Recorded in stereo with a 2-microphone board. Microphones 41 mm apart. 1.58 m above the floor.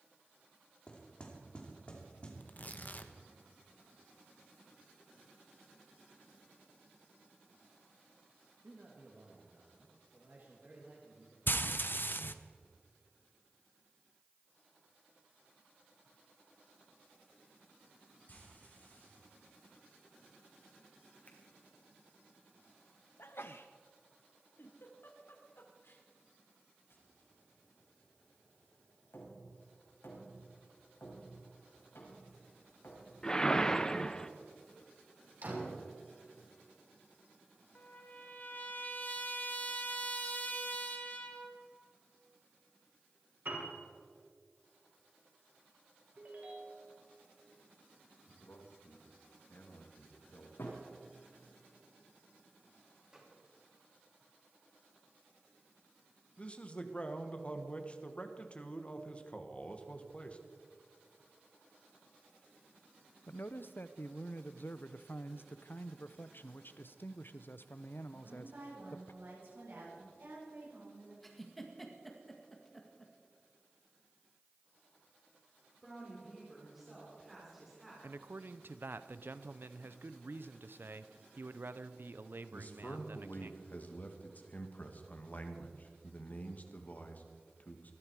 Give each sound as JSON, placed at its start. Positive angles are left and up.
{"t": 0.9, "sound": "knocking", "side_deg": 25, "distance_m": 3.0}
{"t": 2.4, "sound": "tearing paper", "side_deg": 45, "distance_m": 1.0}
{"t": 8.6, "sound": "a man speaking", "side_deg": -50, "distance_m": 2.5}
{"t": 11.5, "sound": "frying", "side_deg": 55, "distance_m": 0.8}
{"t": 18.3, "sound": "frying", "side_deg": 45, "distance_m": 7.5}
{"t": 21.3, "sound": "a finger snap", "side_deg": 45, "distance_m": 2.5}
{"t": 23.2, "sound": "a sneeze", "side_deg": 70, "distance_m": 0.7}
{"t": 24.6, "sound": "a giggle", "side_deg": 65, "distance_m": 2.5}
{"t": 26.9, "sound": "tapping", "side_deg": 80, "distance_m": 6.0}
{"t": 33.2, "sound": "a whoosh", "side_deg": 15, "distance_m": 0.8}
{"t": 35.4, "sound": "a door slam", "side_deg": -50, "distance_m": 6.5}
{"t": 37.8, "sound": "a trumpet", "side_deg": 45, "distance_m": 2.0}
{"t": 43.5, "sound": "a piano", "side_deg": -60, "distance_m": 6.5}
{"t": 46.2, "sound": "a ringtone", "side_deg": -40, "distance_m": 2.5}
{"t": 48.3, "sound": "a man speaking", "side_deg": 80, "distance_m": 2.5}
{"t": 50.6, "sound": "a thud", "side_deg": 75, "distance_m": 7.0}
{"t": 53.1, "sound": "a gunshot", "side_deg": -15, "distance_m": 3.0}
{"t": 56.4, "sound": "a man speaking", "side_deg": 30, "distance_m": 1.6}
{"t": 63.3, "sound": "a man speaking", "side_deg": 60, "distance_m": 0.7}
{"t": 68.1, "sound": "a woman speaking", "side_deg": -85, "distance_m": 8.5}
{"t": 71.2, "sound": "a giggle", "side_deg": 5, "distance_m": 2.0}
{"t": 75.8, "sound": "a woman speaking", "side_deg": -5, "distance_m": 4.0}
{"t": 78.0, "sound": "a man speaking", "side_deg": -60, "distance_m": 0.7}
{"t": 82.5, "sound": "a man speaking", "side_deg": 45, "distance_m": 1.9}